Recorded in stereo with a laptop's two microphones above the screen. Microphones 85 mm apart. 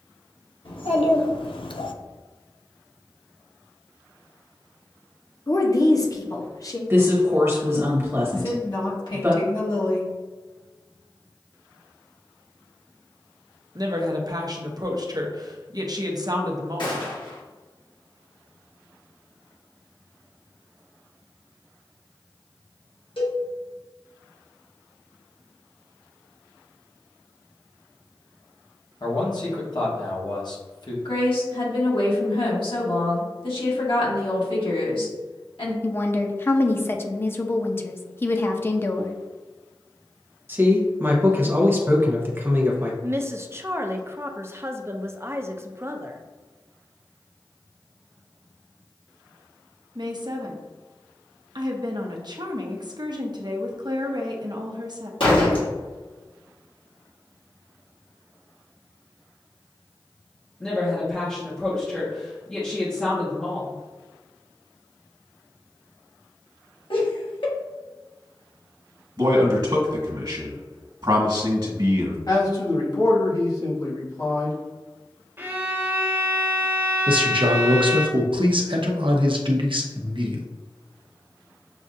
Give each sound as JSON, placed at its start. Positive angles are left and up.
{"t": 0.7, "sound": "a child speaking", "side_deg": 80, "distance_m": 1.3}
{"t": 5.5, "sound": "a woman speaking", "side_deg": 40, "distance_m": 0.9}
{"t": 6.9, "sound": "a woman speaking", "side_deg": -30, "distance_m": 1.4}
{"t": 8.3, "sound": "a woman speaking", "side_deg": 65, "distance_m": 1.8}
{"t": 13.8, "sound": "a woman speaking", "side_deg": -50, "distance_m": 0.6}
{"t": 16.8, "sound": "a gunshot", "side_deg": 60, "distance_m": 1.5}
{"t": 23.2, "sound": "a cowbell", "side_deg": 80, "distance_m": 1.4}
{"t": 29.0, "sound": "a man speaking", "side_deg": 60, "distance_m": 1.3}
{"t": 31.1, "sound": "a woman speaking", "side_deg": 85, "distance_m": 1.8}
{"t": 35.8, "sound": "a woman speaking", "side_deg": 25, "distance_m": 0.7}
{"t": 40.5, "sound": "a man speaking", "side_deg": -25, "distance_m": 0.7}
{"t": 43.0, "sound": "a woman speaking", "side_deg": -30, "distance_m": 0.5}
{"t": 50.0, "sound": "a woman speaking", "side_deg": -55, "distance_m": 0.7}
{"t": 55.2, "sound": "a door slam", "side_deg": 80, "distance_m": 1.7}
{"t": 60.6, "sound": "a woman speaking", "side_deg": 10, "distance_m": 0.8}
{"t": 66.9, "sound": "laughter", "side_deg": 80, "distance_m": 1.5}
{"t": 69.2, "sound": "a man speaking", "side_deg": -55, "distance_m": 1.4}
{"t": 72.3, "sound": "a man speaking", "side_deg": 50, "distance_m": 1.9}
{"t": 75.4, "sound": "a violin", "side_deg": -25, "distance_m": 0.7}
{"t": 77.1, "sound": "a man speaking", "side_deg": -75, "distance_m": 0.7}